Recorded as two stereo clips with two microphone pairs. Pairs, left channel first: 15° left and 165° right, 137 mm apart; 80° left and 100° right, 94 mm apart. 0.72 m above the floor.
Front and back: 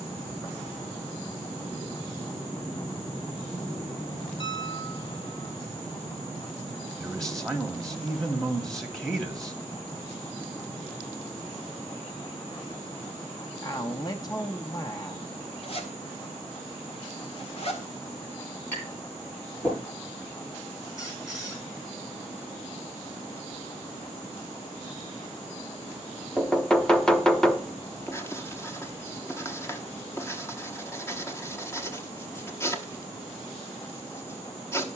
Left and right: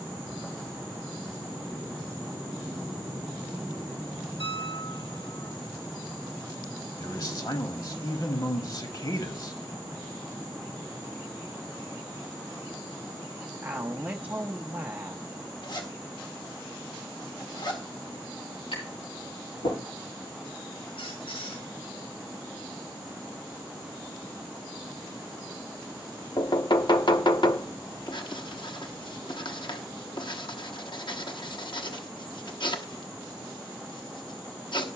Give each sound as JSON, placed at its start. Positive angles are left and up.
{"t": 4.4, "sound": "a piano", "azimuth_deg": 65, "distance_m": 2.0}
{"t": 7.0, "sound": "a man speaking", "azimuth_deg": 100, "distance_m": 1.6}
{"t": 13.6, "sound": "a man speaking", "azimuth_deg": -35, "distance_m": 0.7}
{"t": 15.6, "sound": "a zipper", "azimuth_deg": 50, "distance_m": 1.7}
{"t": 18.7, "sound": "tapping", "azimuth_deg": 85, "distance_m": 9.0}
{"t": 21.0, "sound": "a squeak", "azimuth_deg": 75, "distance_m": 5.0}
{"t": 26.4, "sound": "knocking", "azimuth_deg": 100, "distance_m": 0.8}
{"t": 28.1, "sound": "writing", "azimuth_deg": 80, "distance_m": 1.0}